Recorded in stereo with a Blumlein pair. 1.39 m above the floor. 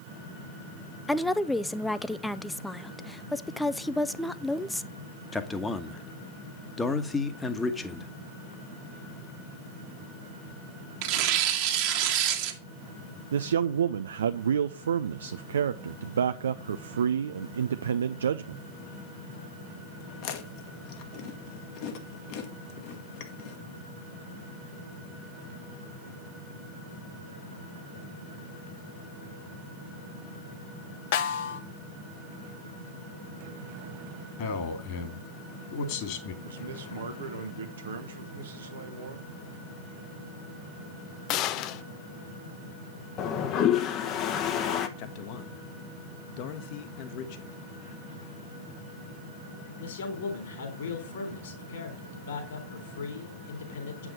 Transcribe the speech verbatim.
And another reason Raggedy Andy smiled was because he was not lonesome. Chapter one. Dorothy and Richard. This young woman had real firmness of character to back up her free and independent judgment. Hal, and what's this mean? Is Miss Margaret on good terms with Missus Langmore? Chapter one. Dorothy and Richard. This young woman had real firmness of character to back up her free, independent judgment.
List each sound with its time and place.
1.1 s a woman speaking: 5° left, 0.6 m
5.3 s a man speaking: 10° left, 1.4 m
11.0 s tearing paper: 40° right, 1.7 m
13.3 s a man speaking: 65° right, 0.5 m
20.2 s chewing: 45° left, 1.6 m
31.1 s a snare drum: 50° left, 1.1 m
34.4 s a man speaking: 45° left, 2.5 m
36.4 s a man speaking: 65° right, 1.1 m
41.3 s a gunshot: 40° left, 0.7 m
43.2 s a toilet flushing: 35° left, 1.1 m
45.0 s a man speaking: 45° left, 1.5 m
49.8 s a man speaking: 60° left, 3.5 m